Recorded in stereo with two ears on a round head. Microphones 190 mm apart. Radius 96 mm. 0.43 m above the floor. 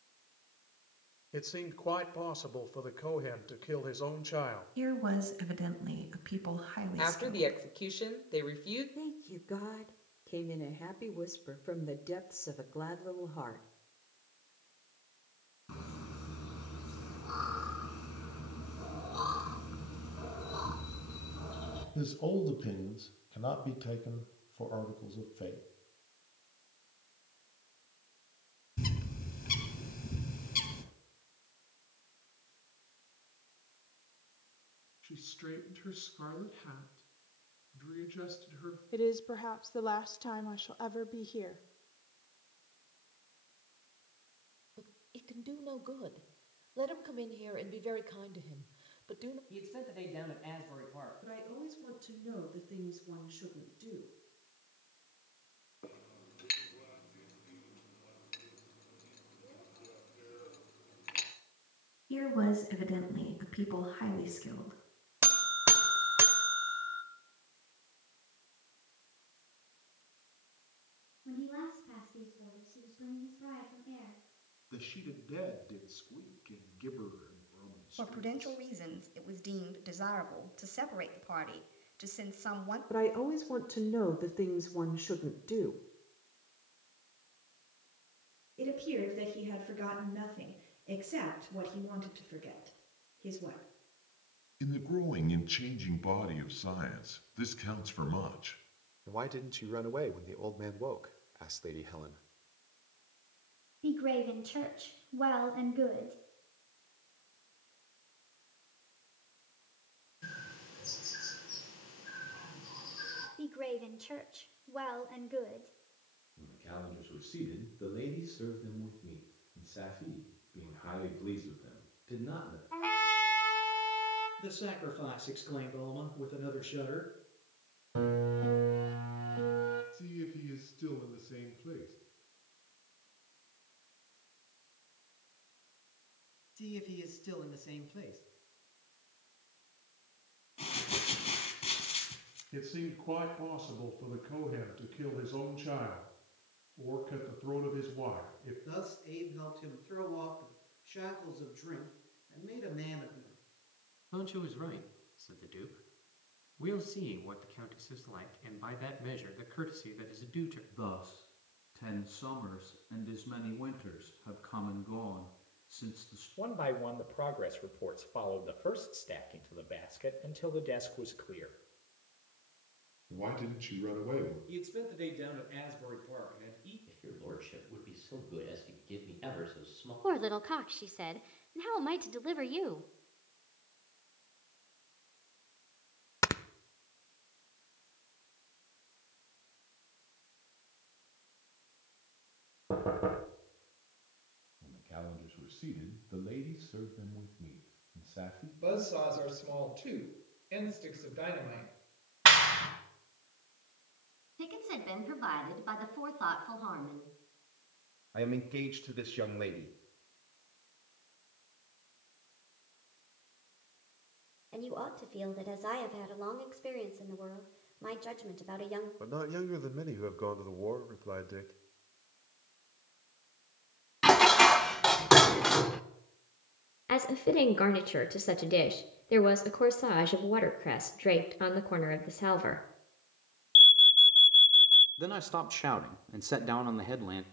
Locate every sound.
1.3 s a man speaking: 20° left (ahead or behind), 1.4 m
4.8 s a woman speaking: 65° right (ahead or behind), 2.5 m
7.0 s a woman speaking: 20° left (ahead or behind), 1.8 m
8.9 s a woman speaking: 10° left (ahead or behind), 1.5 m
15.7 s laughter: 80° left, 5.5 m
21.9 s a man speaking: 25° left (ahead or behind), 2 m
28.8 s a bird: 45° left (ahead or behind), 4 m
35.0 s a woman speaking: 65° left (ahead or behind), 4 m
38.9 s a woman speaking: 20° left (ahead or behind), 0.8 m
44.8 s a woman speaking: 25° right (ahead or behind), 1.6 m
49.5 s a man speaking: centre (ahead or behind), 3.5 m
51.2 s a woman speaking: 35° right (ahead or behind), 7.5 m
55.8 s a clink: 45° left (ahead or behind), 2 m
62.1 s a woman speaking: 65° left (ahead or behind), 4 m
65.2 s a buzzer: 10° right (ahead or behind), 1.8 m
71.2 s a woman speaking: 60° left (ahead or behind), 7 m
74.7 s a man speaking: 75° left (ahead or behind), 5 m
78.0 s a woman speaking: 45° right (ahead or behind), 1.9 m
82.9 s a woman speaking: 10° left (ahead or behind), 1.3 m
88.6 s a woman speaking: 35° right (ahead or behind), 7.5 m
94.6 s a man speaking: 70° left (ahead or behind), 2 m
99.1 s a man speaking: 15° right (ahead or behind), 1.1 m
103.8 s a woman speaking: 65° right (ahead or behind), 2 m
110.2 s a bird: 65° left (ahead or behind), 6 m
113.4 s a woman speaking: 5° right (ahead or behind), 1.3 m
116.4 s a man speaking: 15° left (ahead or behind), 8 m
122.7 s a trumpet: 10° left (ahead or behind), 4.5 m
124.4 s a man speaking: 30° left (ahead or behind), 6 m
128.0 s a piano: 85° right, 3 m
129.9 s a man speaking: 55° left (ahead or behind), 3.5 m
136.6 s a man speaking: 65° left (ahead or behind), 3.5 m
140.6 s crumpling: 30° left (ahead or behind), 2.5 m
142.5 s a man speaking: 30° right (ahead or behind), 3 m
148.7 s a man speaking: 50° left (ahead or behind), 9 m
154.1 s a man speaking: 75° left (ahead or behind), 3.5 m
160.7 s a man speaking: 75° left (ahead or behind), 3 m
166.4 s a man speaking: 35° left (ahead or behind), 1.6 m
173.1 s a man speaking: 35° right (ahead or behind), 6.5 m
174.5 s a man speaking: 35° right (ahead or behind), 7 m
176.9 s a man speaking: centre (ahead or behind), 8.5 m
180.0 s a woman speaking: 5° right (ahead or behind), 1.1 m
186.2 s snoring: 15° left (ahead or behind), 0.6 m
192.7 s knocking: 10° right (ahead or behind), 7.5 m
194.6 s a man speaking: 30° right (ahead or behind), 2 m
198.6 s a woman speaking: 40° right (ahead or behind), 10 m
202.2 s a clap: 60° right (ahead or behind), 2 m
204.4 s a woman speaking: 60° right (ahead or behind), 4 m
208.1 s a man speaking: 60° right (ahead or behind), 1.6 m
214.5 s a woman speaking: centre (ahead or behind), 2 m
219.0 s a man speaking: 15° right (ahead or behind), 1.2 m
224.0 s dishes clattering: centre (ahead or behind), 0.7 m
226.9 s a woman speaking: 45° left (ahead or behind), 1.1 m
233.6 s an alarm: 35° left (ahead or behind), 1.2 m
235.0 s a man speaking: 20° right (ahead or behind), 0.8 m